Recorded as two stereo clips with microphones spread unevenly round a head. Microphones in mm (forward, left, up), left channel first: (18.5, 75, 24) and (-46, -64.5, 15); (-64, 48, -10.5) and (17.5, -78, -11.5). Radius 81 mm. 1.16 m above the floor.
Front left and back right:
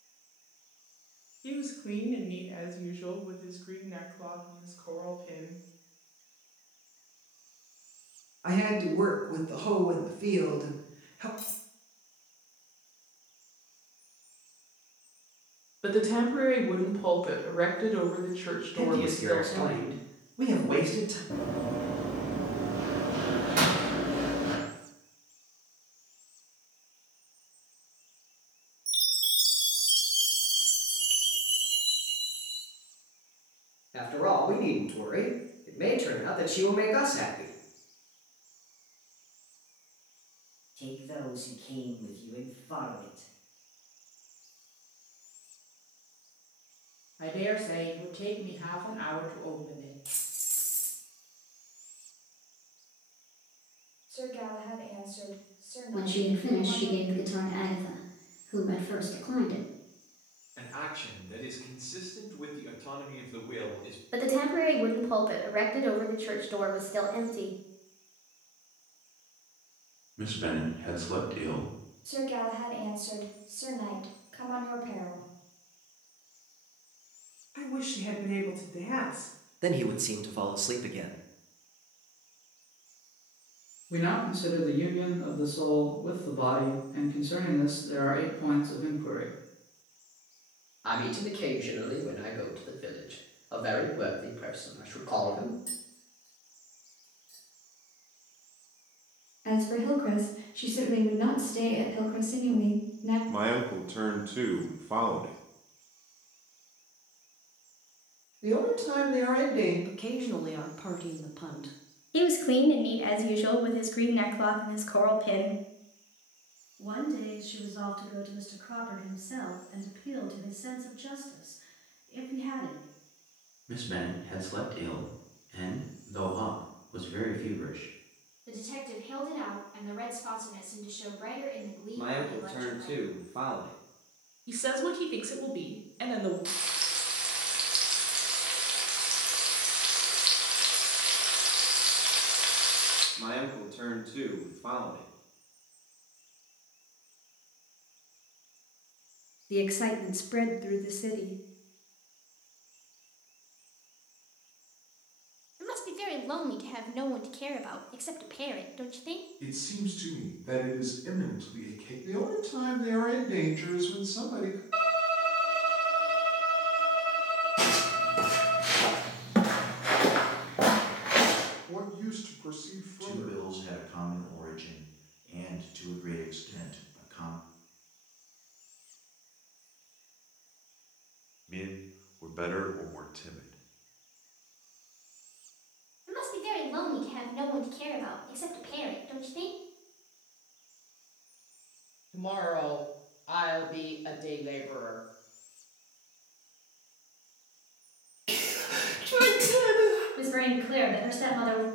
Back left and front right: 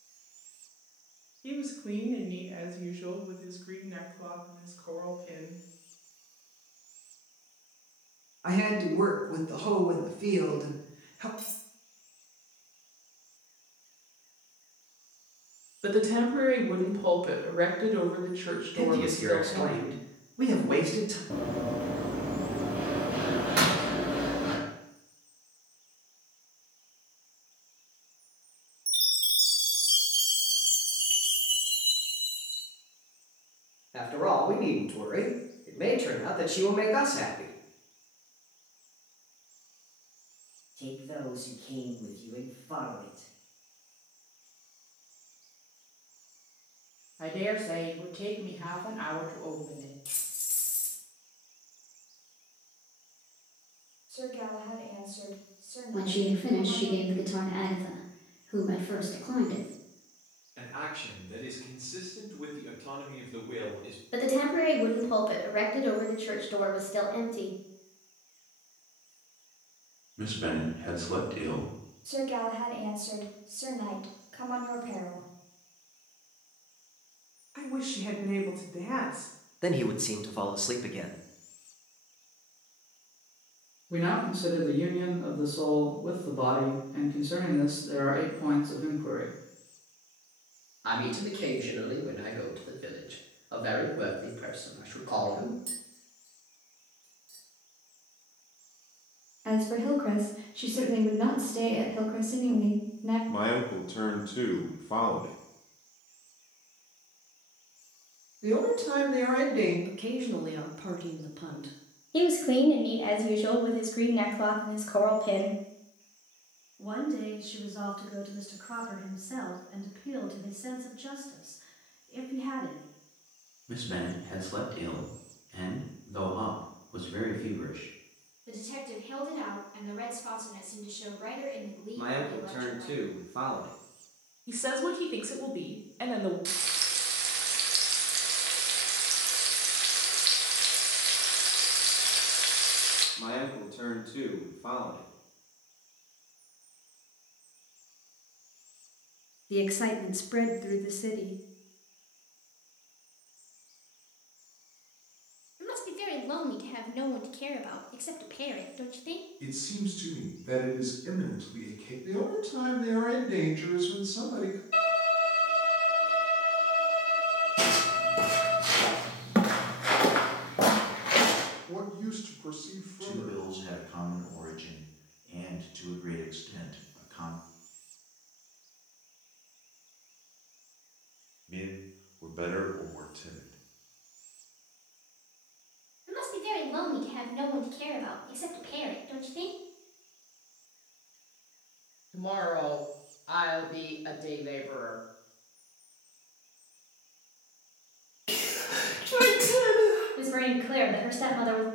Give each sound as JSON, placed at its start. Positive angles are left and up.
{"t": 1.4, "sound": "a woman speaking", "azimuth_deg": 45, "distance_m": 0.9}
{"t": 8.4, "sound": "a woman speaking", "azimuth_deg": -80, "distance_m": 1.2}
{"t": 11.4, "sound": "cutlery clinking", "azimuth_deg": 40, "distance_m": 0.7}
{"t": 15.8, "sound": "a woman speaking", "azimuth_deg": -20, "distance_m": 1.1}
{"t": 18.8, "sound": "a man speaking", "azimuth_deg": -60, "distance_m": 1.6}
{"t": 21.3, "sound": "running footsteps", "azimuth_deg": 15, "distance_m": 1.3}
{"t": 23.6, "sound": "a door slam", "azimuth_deg": -70, "distance_m": 1.4}
{"t": 28.9, "sound": "a chime", "azimuth_deg": -125, "distance_m": 1.0}
{"t": 33.9, "sound": "a man speaking", "azimuth_deg": 35, "distance_m": 1.4}
{"t": 40.8, "sound": "a man speaking", "azimuth_deg": 15, "distance_m": 1.6}
{"t": 47.2, "sound": "a woman speaking", "azimuth_deg": 40, "distance_m": 0.9}
{"t": 50.0, "sound": "keys jangling", "azimuth_deg": 155, "distance_m": 1.3}
{"t": 54.1, "sound": "a woman speaking", "azimuth_deg": -30, "distance_m": 2.5}
{"t": 55.9, "sound": "a woman speaking", "azimuth_deg": 40, "distance_m": 1.1}
{"t": 60.6, "sound": "a man speaking", "azimuth_deg": -5, "distance_m": 1.7}
{"t": 64.1, "sound": "a woman speaking", "azimuth_deg": 170, "distance_m": 1.1}
{"t": 70.2, "sound": "a man speaking", "azimuth_deg": -85, "distance_m": 1.7}
{"t": 72.0, "sound": "a woman speaking", "azimuth_deg": -85, "distance_m": 1.7}
{"t": 77.5, "sound": "a woman speaking", "azimuth_deg": 35, "distance_m": 0.9}
{"t": 79.6, "sound": "a man speaking", "azimuth_deg": -155, "distance_m": 0.7}
{"t": 83.9, "sound": "a man speaking", "azimuth_deg": 40, "distance_m": 1.4}
{"t": 90.8, "sound": "a man speaking", "azimuth_deg": -30, "distance_m": 2.0}
{"t": 95.7, "sound": "tapping", "azimuth_deg": -5, "distance_m": 1.2}
{"t": 99.5, "sound": "a woman speaking", "azimuth_deg": 25, "distance_m": 1.5}
{"t": 103.3, "sound": "a man speaking", "azimuth_deg": 175, "distance_m": 0.5}
{"t": 108.4, "sound": "a man speaking", "azimuth_deg": -65, "distance_m": 1.9}
{"t": 109.8, "sound": "a woman speaking", "azimuth_deg": -20, "distance_m": 0.8}
{"t": 112.1, "sound": "a woman speaking", "azimuth_deg": 55, "distance_m": 0.6}
{"t": 116.8, "sound": "a woman speaking", "azimuth_deg": -140, "distance_m": 1.9}
{"t": 123.7, "sound": "a man speaking", "azimuth_deg": -120, "distance_m": 2.5}
{"t": 128.5, "sound": "a woman speaking", "azimuth_deg": -50, "distance_m": 2.0}
{"t": 132.0, "sound": "a man speaking", "azimuth_deg": -60, "distance_m": 0.6}
{"t": 134.5, "sound": "a woman speaking", "azimuth_deg": -130, "distance_m": 0.9}
{"t": 136.4, "sound": "frying", "azimuth_deg": -35, "distance_m": 0.5}
{"t": 143.2, "sound": "a man speaking", "azimuth_deg": -175, "distance_m": 1.2}
{"t": 149.5, "sound": "a woman speaking", "azimuth_deg": 95, "distance_m": 0.5}
{"t": 155.6, "sound": "a woman speaking", "azimuth_deg": 155, "distance_m": 0.7}
{"t": 159.4, "sound": "a man speaking", "azimuth_deg": -35, "distance_m": 2.5}
{"t": 162.0, "sound": "a man speaking", "azimuth_deg": -45, "distance_m": 2.5}
{"t": 164.7, "sound": "a violin", "azimuth_deg": 160, "distance_m": 1.6}
{"t": 167.6, "sound": "footsteps", "azimuth_deg": -25, "distance_m": 1.8}
{"t": 171.7, "sound": "a woman speaking", "azimuth_deg": -115, "distance_m": 1.7}
{"t": 173.0, "sound": "a man speaking", "azimuth_deg": -120, "distance_m": 2.5}
{"t": 181.5, "sound": "a man speaking", "azimuth_deg": -20, "distance_m": 0.7}
{"t": 186.1, "sound": "a woman speaking", "azimuth_deg": -25, "distance_m": 2.5}
{"t": 192.1, "sound": "a woman speaking", "azimuth_deg": 105, "distance_m": 1.0}
{"t": 198.3, "sound": "a sneeze", "azimuth_deg": -165, "distance_m": 0.9}
{"t": 200.2, "sound": "a woman speaking", "azimuth_deg": -120, "distance_m": 2.0}